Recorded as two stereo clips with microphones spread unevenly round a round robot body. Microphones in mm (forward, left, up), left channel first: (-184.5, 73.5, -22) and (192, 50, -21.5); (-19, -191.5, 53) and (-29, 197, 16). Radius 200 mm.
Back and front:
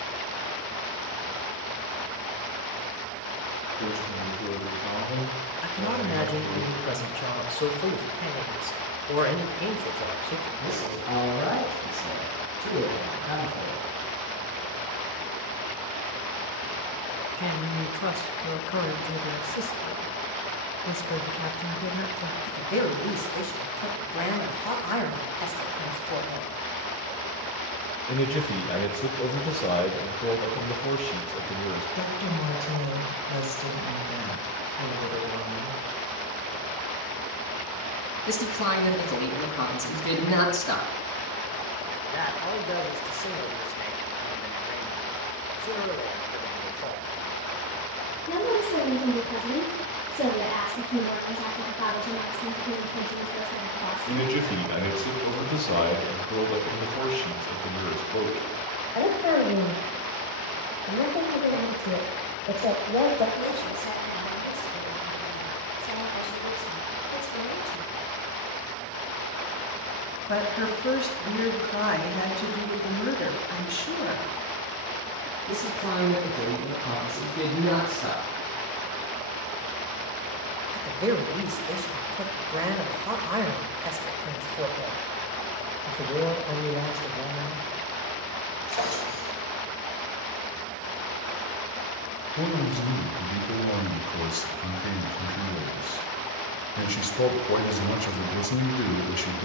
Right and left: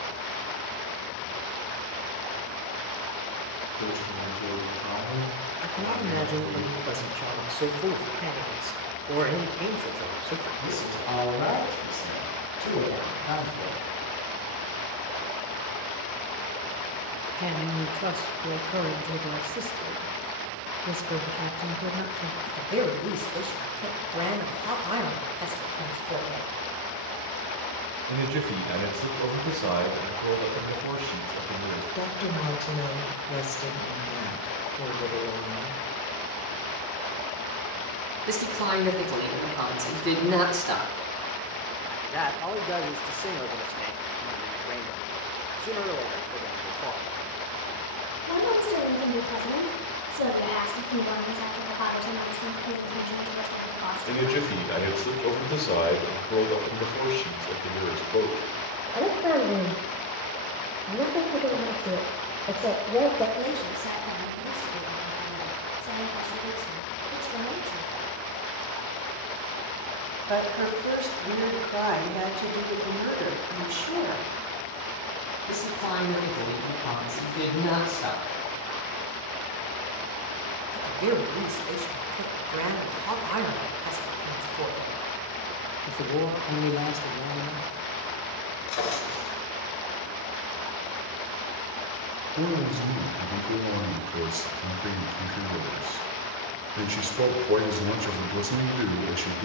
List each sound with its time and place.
3.8 s a man speaking: 135° right, 4.5 m
5.6 s a woman speaking: 135° left, 1.5 m
10.6 s a man speaking: 125° right, 4.5 m
17.4 s a woman speaking: 145° left, 1.2 m
22.4 s a woman speaking: 165° left, 2.5 m
28.1 s a man speaking: 105° left, 1.3 m
31.9 s a woman speaking: 150° right, 1.6 m
38.3 s a man speaking: 125° left, 3 m
41.9 s a man speaking: 175° left, 0.9 m
48.3 s a woman speaking: 115° right, 5.5 m
54.1 s a man speaking: 155° right, 2 m
59.0 s a woman speaking: 175° left, 1.5 m
63.4 s a woman speaking: 170° left, 4 m
70.3 s a woman speaking: 115° left, 2.5 m
75.5 s a man speaking: 115° right, 3.5 m
80.7 s a woman speaking: 75° left, 1.6 m
85.9 s a man speaking: 105° right, 1.0 m
88.7 s a drawer: 140° right, 2.5 m
92.4 s a man speaking: 135° left, 1.9 m